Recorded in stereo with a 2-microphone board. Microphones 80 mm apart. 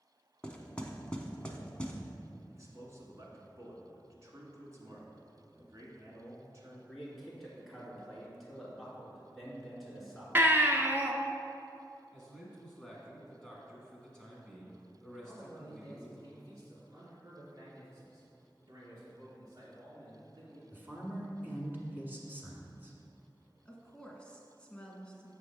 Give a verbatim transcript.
Explosive electric bullet, true to its mark. The great animal turned green, kicked at the carbon plate until it buckled, then bent to the side. As Lint was lacking the doctor for the time being, the rest of the meeting became a feast of unheard of magnificence. During which the book in the sight of all men, the farmer and his sons. Of course, smiled Mister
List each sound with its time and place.
0.4 s knocking: 15° left (ahead or behind), 0.7 m
2.5 s a man speaking: 40° right (ahead or behind), 1.5 m
6.9 s a man speaking: centre (ahead or behind), 2.5 m
10.3 s a baby crying: 25° right (ahead or behind), 0.6 m
12.1 s a man speaking: 5° left (ahead or behind), 1.5 m
15.2 s a man speaking: 40° right (ahead or behind), 2.5 m
20.7 s a woman speaking: 25° right (ahead or behind), 1.3 m
23.6 s a woman speaking: 10° left (ahead or behind), 1.1 m